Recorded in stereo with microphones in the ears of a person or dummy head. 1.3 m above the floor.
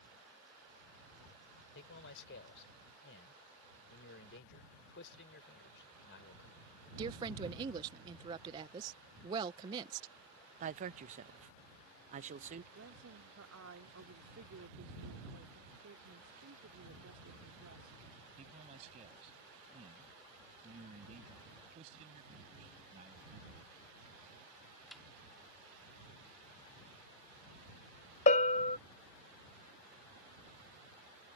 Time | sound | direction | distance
1.7 | a man speaking | 80° left | ?
7.0 | a woman speaking | 20° right (ahead or behind) | ?
10.6 | a man speaking | 55° right (ahead or behind) | ?
12.7 | a woman speaking | 80° right | ?
18.4 | a man speaking | 30° right (ahead or behind) | ?
24.9 | a snare drum | 5° right (ahead or behind) | ?
28.3 | a bell | 40° left (ahead or behind) | ?